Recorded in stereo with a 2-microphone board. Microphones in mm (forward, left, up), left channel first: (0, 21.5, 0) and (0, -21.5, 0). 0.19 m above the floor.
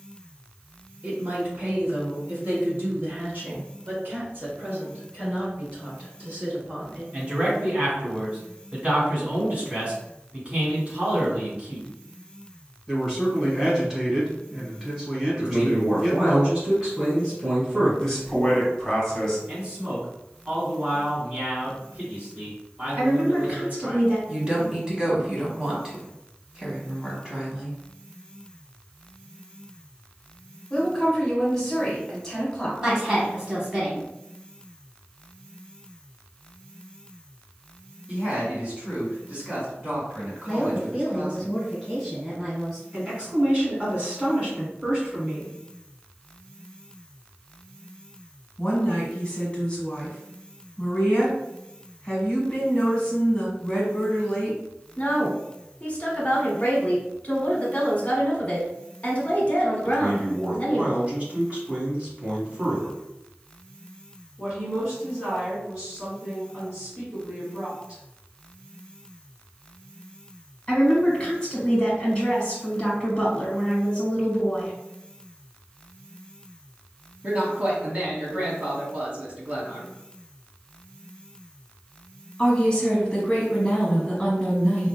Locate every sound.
1.0 s a woman speaking: 40° right (ahead or behind), 1.6 m
7.1 s a man speaking: 30° right (ahead or behind), 1.3 m
12.9 s a man speaking: 15° right (ahead or behind), 1.5 m
15.4 s a man speaking: 20° right (ahead or behind), 1.6 m
18.0 s a man speaking: 10° left (ahead or behind), 1.4 m
19.5 s a man speaking: 30° right (ahead or behind), 1.7 m
23.0 s a woman speaking: 45° right (ahead or behind), 1.9 m
24.3 s a woman speaking: 20° right (ahead or behind), 1.0 m
30.7 s a woman speaking: 10° left (ahead or behind), 1.3 m
32.8 s a woman speaking: 20° right (ahead or behind), 1.0 m
38.1 s a woman speaking: 35° right (ahead or behind), 1.8 m
40.5 s a woman speaking: 5° right (ahead or behind), 1.4 m
42.9 s a woman speaking: 30° right (ahead or behind), 1.9 m
48.6 s a woman speaking: 20° left (ahead or behind), 1.5 m
55.0 s a woman speaking: 35° left (ahead or behind), 1.2 m
59.8 s a man speaking: 30° right (ahead or behind), 1.4 m
64.4 s a woman speaking: 20° right (ahead or behind), 1.9 m
70.7 s a woman speaking: 15° left (ahead or behind), 1.5 m
77.2 s a man speaking: 30° right (ahead or behind), 1.1 m
82.4 s a woman speaking: 20° left (ahead or behind), 1.3 m